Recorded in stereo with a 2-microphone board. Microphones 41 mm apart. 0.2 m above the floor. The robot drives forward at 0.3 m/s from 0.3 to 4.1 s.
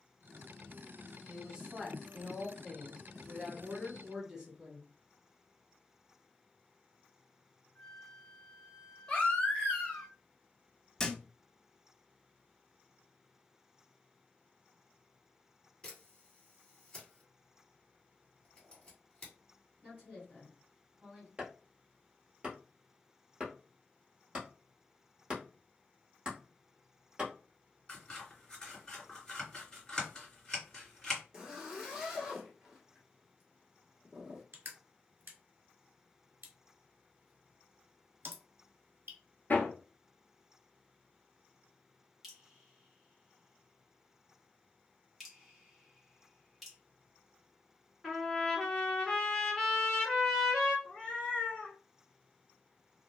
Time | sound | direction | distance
1.3 | a woman speaking | 20° right (ahead or behind) | 1.2 m
7.8 | a flute | 30° left (ahead or behind) | 1.6 m
9.1 | a baby crying | 25° left (ahead or behind) | 1.2 m
11.0 | a thud | 15° left (ahead or behind) | 0.5 m
15.8 | a camera shutter | 15° left (ahead or behind) | 1.9 m
19.8 | a woman speaking | 30° right (ahead or behind) | 2.0 m
21.4 | chopping | 30° right (ahead or behind) | 1.4 m
27.9 | scissors | 15° left (ahead or behind) | 2 m
31.3 | a zipper | 20° right (ahead or behind) | 1.1 m
34.5 | crushing | 65° right (ahead or behind) | 0.9 m
39.5 | hammering | 45° left (ahead or behind) | 0.8 m
42.2 | dripping | 5° right (ahead or behind) | 1.3 m
48.0 | a trumpet | 5° left (ahead or behind) | 1.7 m
50.9 | a cat meowing | 25° left (ahead or behind) | 1.2 m